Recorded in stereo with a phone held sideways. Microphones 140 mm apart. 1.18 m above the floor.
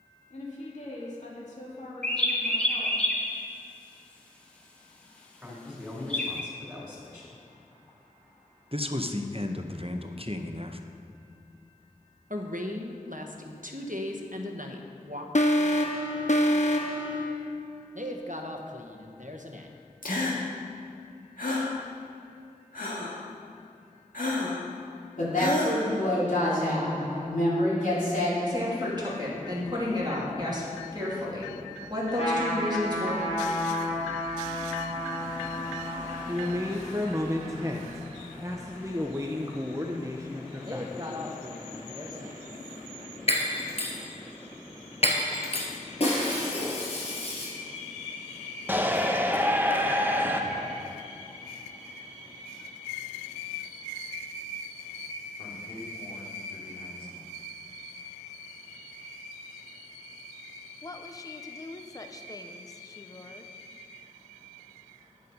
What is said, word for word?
In a few days, I had so far recovered my health. Chronic was the only response, but that was sufficient. This was the end of the Vandal King in Africa. A reign lasting two days and a night walked. They've got off clean, and there's an end. But that's when the blow dies out. Memory gets sad. Sanford took it, then putting it on, yes, carefully. What those two reasons were. He remained for a moment tense, passively awaiting coordination of her They've got off clean. What was she to do with such things? She roared.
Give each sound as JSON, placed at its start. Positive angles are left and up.
{"t": 0.3, "sound": "a woman speaking", "side_deg": 55, "distance_m": 2.5}
{"t": 2.0, "sound": "a bird", "side_deg": 10, "distance_m": 1.2}
{"t": 5.4, "sound": "a man speaking", "side_deg": -10, "distance_m": 2.5}
{"t": 8.7, "sound": "a man speaking", "side_deg": -40, "distance_m": 0.6}
{"t": 12.3, "sound": "a woman speaking", "side_deg": -65, "distance_m": 1.0}
{"t": 15.3, "sound": "an alarm", "side_deg": 55, "distance_m": 1.0}
{"t": 17.9, "sound": "a man speaking", "side_deg": -60, "distance_m": 0.9}
{"t": 20.0, "sound": "a gasp", "side_deg": 75, "distance_m": 1.6}
{"t": 25.2, "sound": "a woman speaking", "side_deg": 70, "distance_m": 3.5}
{"t": 28.5, "sound": "a woman speaking", "side_deg": -30, "distance_m": 2.5}
{"t": 32.1, "sound": "a trumpet", "side_deg": 45, "distance_m": 3.5}
{"t": 36.3, "sound": "a man speaking", "side_deg": -20, "distance_m": 0.6}
{"t": 40.6, "sound": "a man speaking", "side_deg": -30, "distance_m": 0.8}
{"t": 43.3, "sound": "breaking glass", "side_deg": 50, "distance_m": 1.9}
{"t": 46.0, "sound": "breaking glass", "side_deg": 45, "distance_m": 3.5}
{"t": 48.7, "sound": "a shout", "side_deg": -15, "distance_m": 0.8}
{"t": 55.4, "sound": "a man speaking", "side_deg": 40, "distance_m": 2.5}
{"t": 60.8, "sound": "a woman speaking", "side_deg": 25, "distance_m": 0.6}